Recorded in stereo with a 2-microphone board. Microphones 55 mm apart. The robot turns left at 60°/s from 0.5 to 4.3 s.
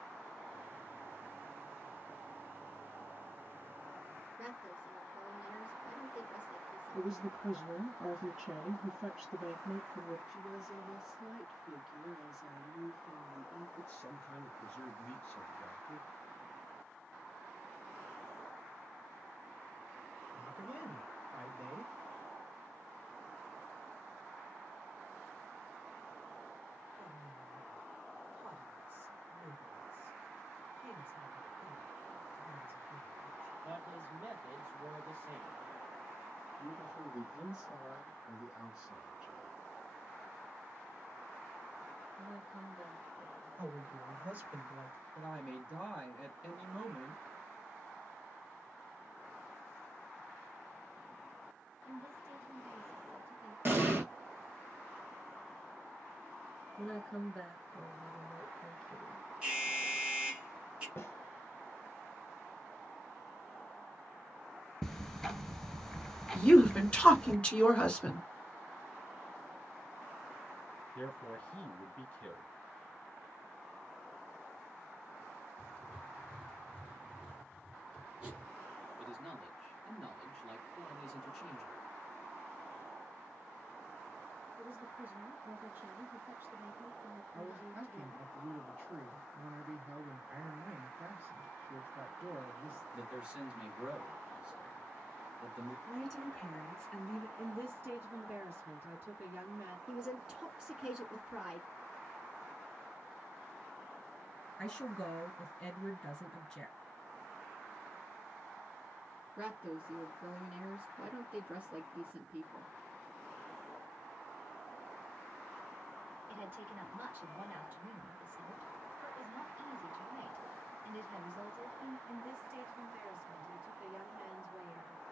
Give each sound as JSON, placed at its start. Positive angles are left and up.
{"t": 4.4, "sound": "a woman speaking", "side_deg": -30, "distance_m": 1.9}
{"t": 6.9, "sound": "a woman speaking", "side_deg": -5, "distance_m": 1.3}
{"t": 10.3, "sound": "a woman speaking", "side_deg": -5, "distance_m": 1.1}
{"t": 13.8, "sound": "a man speaking", "side_deg": 15, "distance_m": 1.5}
{"t": 20.3, "sound": "a man speaking", "side_deg": -25, "distance_m": 1.5}
{"t": 27.0, "sound": "a woman speaking", "side_deg": -40, "distance_m": 1.8}
{"t": 33.6, "sound": "a man speaking", "side_deg": -40, "distance_m": 1.5}
{"t": 36.6, "sound": "a man speaking", "side_deg": -15, "distance_m": 1.2}
{"t": 42.2, "sound": "a woman speaking", "side_deg": 5, "distance_m": 1.1}
{"t": 43.6, "sound": "a woman speaking", "side_deg": -30, "distance_m": 1.9}
{"t": 45.1, "sound": "a woman speaking", "side_deg": -20, "distance_m": 1.7}
{"t": 51.9, "sound": "a woman speaking", "side_deg": -45, "distance_m": 2.0}
{"t": 53.6, "sound": "an explosion", "side_deg": -45, "distance_m": 0.9}
{"t": 56.8, "sound": "a woman speaking", "side_deg": 5, "distance_m": 1.7}
{"t": 59.4, "sound": "an alarm", "side_deg": -20, "distance_m": 1.4}
{"t": 61.0, "sound": "a snare drum", "side_deg": 50, "distance_m": 0.7}
{"t": 64.8, "sound": "ticking", "side_deg": 10, "distance_m": 0.8}
{"t": 66.3, "sound": "a woman speaking", "side_deg": 20, "distance_m": 1.1}
{"t": 71.0, "sound": "a man speaking", "side_deg": 25, "distance_m": 1.2}
{"t": 75.6, "sound": "writing", "side_deg": -20, "distance_m": 2.0}
{"t": 79.0, "sound": "a man speaking", "side_deg": -5, "distance_m": 1.3}
{"t": 84.6, "sound": "a woman speaking", "side_deg": -40, "distance_m": 1.5}
{"t": 87.3, "sound": "a man speaking", "side_deg": -25, "distance_m": 1.8}
{"t": 92.9, "sound": "a man speaking", "side_deg": -20, "distance_m": 1.6}
{"t": 95.9, "sound": "a woman speaking", "side_deg": 10, "distance_m": 1.1}
{"t": 97.4, "sound": "a woman speaking", "side_deg": -35, "distance_m": 2.0}
{"t": 99.9, "sound": "a woman speaking", "side_deg": -15, "distance_m": 1.4}
{"t": 104.6, "sound": "a woman speaking", "side_deg": 10, "distance_m": 1.8}
{"t": 109.4, "sound": "a woman speaking", "side_deg": -25, "distance_m": 1.3}
{"t": 116.3, "sound": "a woman speaking", "side_deg": -35, "distance_m": 2.0}
{"t": 122.1, "sound": "a woman speaking", "side_deg": -25, "distance_m": 1.5}